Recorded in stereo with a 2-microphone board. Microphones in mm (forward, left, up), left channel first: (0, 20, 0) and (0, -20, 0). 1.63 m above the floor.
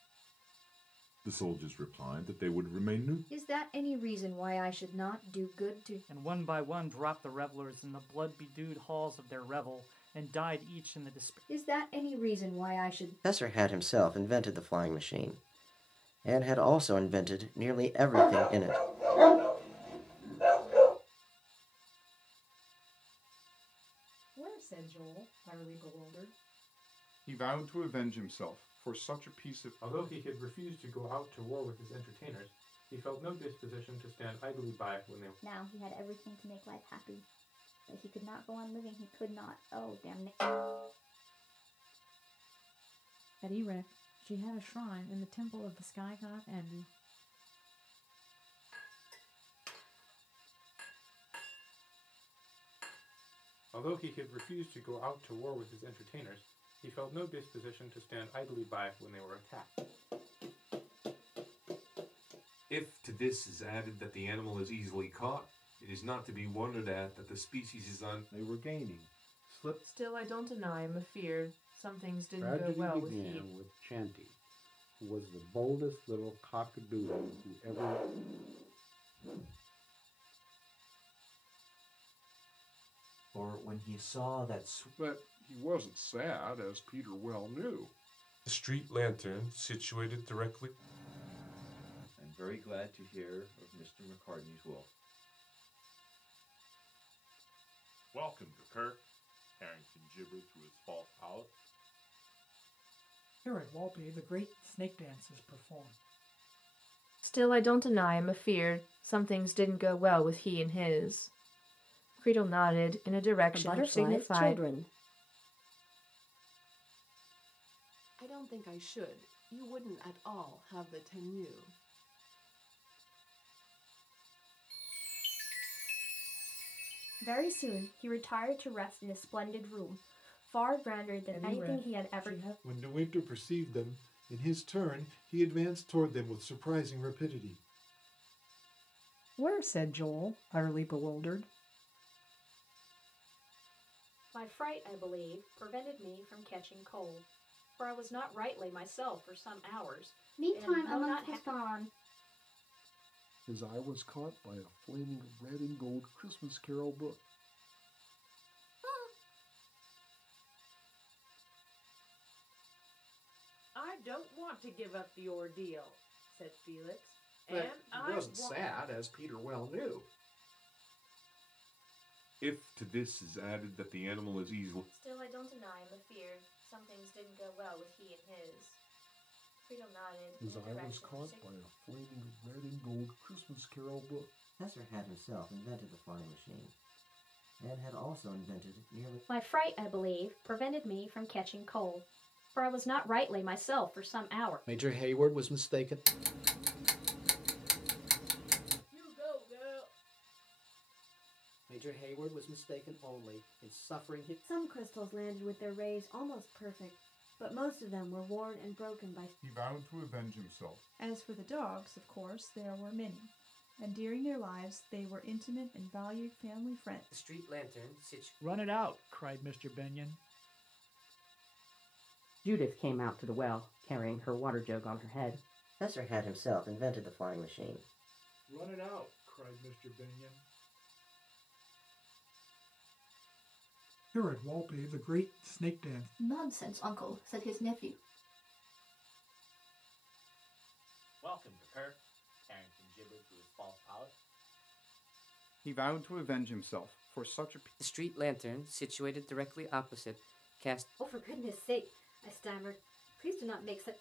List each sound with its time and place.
1.2 s a man speaking: 70° right (ahead or behind), 0.6 m
3.3 s a woman speaking: 25° left (ahead or behind), 1.5 m
6.1 s a man speaking: 35° right (ahead or behind), 0.6 m
11.5 s a woman speaking: 60° left (ahead or behind), 1.1 m
13.2 s a man speaking: 15° right (ahead or behind), 0.5 m
18.1 s a dog barking: 15° left (ahead or behind), 2.5 m
24.4 s a woman speaking: 30° left (ahead or behind), 1.9 m
27.3 s a man speaking: 35° left (ahead or behind), 0.9 m
29.8 s a man speaking: 35° left (ahead or behind), 1.8 m
35.4 s a woman speaking: 70° left (ahead or behind), 0.8 m
40.4 s a snare drum: 30° left (ahead or behind), 2.5 m
43.4 s a woman speaking: 10° left (ahead or behind), 0.7 m
48.7 s a clink: 30° left (ahead or behind), 2 m
53.7 s a man speaking: 60° left (ahead or behind), 1.4 m
59.8 s running footsteps: 20° left (ahead or behind), 1.8 m; by 62.4 s 30° left (ahead or behind), 3 m
62.7 s a man speaking: 45° left (ahead or behind), 3 m
68.3 s a man speaking: 55° left (ahead or behind), 2.5 m
69.8 s a woman speaking: 40° right (ahead or behind), 1.2 m
72.4 s a man speaking: 50° right (ahead or behind), 0.6 m
77.0 s a whoosh: 5° right (ahead or behind), 2.0 m
83.3 s a man speaking: 45° left (ahead or behind), 2 m
85.0 s a man speaking: 35° right (ahead or behind), 0.8 m
88.5 s a man speaking: 20° left (ahead or behind), 1.0 m
90.8 s a microwave: 20° right (ahead or behind), 1.3 m
92.2 s a man speaking: 35° left (ahead or behind), 1.3 m
98.1 s a man speaking: 30° left (ahead or behind), 1.0 m
103.5 s a man speaking: 60° left (ahead or behind), 1.8 m
107.2 s a woman speaking: 40° left (ahead or behind), 0.6 m
113.5 s a woman speaking: 40° left (ahead or behind), 0.7 m
118.2 s a woman speaking: 15° right (ahead or behind), 1.3 m
124.7 s a chime: 30° left (ahead or behind), 3 m
127.2 s a woman speaking: 55° left (ahead or behind), 0.9 m
131.3 s a woman speaking: 70° left (ahead or behind), 0.9 m
132.6 s a man speaking: centre (ahead or behind), 1.4 m
139.4 s a woman speaking: 85° left, 0.6 m
144.3 s a woman speaking: 35° left (ahead or behind), 2.5 m
150.4 s a woman speaking: 35° left (ahead or behind), 2.5 m
153.5 s a man speaking: 40° right (ahead or behind), 0.7 m
158.8 s a squeak: 45° right (ahead or behind), 1.1 m
163.8 s a woman speaking: 50° left (ahead or behind), 1.6 m
167.5 s a man speaking: 15° left (ahead or behind), 2 m
172.4 s a man speaking: 35° right (ahead or behind), 0.7 m
174.9 s a woman speaking: 45° left (ahead or behind), 3 m
180.4 s a man speaking: 75° right (ahead or behind), 0.9 m
184.6 s a man speaking: 80° right, 1.3 m
189.3 s a woman speaking: 30° left (ahead or behind), 1.4 m
194.7 s a man speaking: 25° right (ahead or behind), 0.6 m
196.1 s ticking: 15° right (ahead or behind), 1.0 m
198.9 s a child speaking: 55° left (ahead or behind), 2 m
201.7 s a man speaking: 55° left (ahead or behind), 1.4 m
204.4 s a woman speaking: 60° left (ahead or behind), 1.0 m
209.4 s a man speaking: 85° right, 1.2 m
211.0 s a woman speaking: 15° right (ahead or behind), 0.8 m
217.1 s a man speaking: 20° left (ahead or behind), 2 m
218.4 s a man speaking: 25° right (ahead or behind), 0.5 m
222.4 s a woman speaking: 40° left (ahead or behind), 0.5 m
225.8 s a man speaking: 20° right (ahead or behind), 1.0 m
228.5 s a man speaking: 25° left (ahead or behind), 1.9 m
234.1 s a man speaking: 5° left (ahead or behind), 2 m
236.2 s a woman speaking: 50° left (ahead or behind), 3 m
241.2 s a man speaking: 40° left (ahead or behind), 2.5 m
245.7 s a man speaking: 45° left (ahead or behind), 0.6 m
247.8 s a man speaking: 5° left (ahead or behind), 0.6 m
251.0 s a woman speaking: 50° left (ahead or behind), 3 m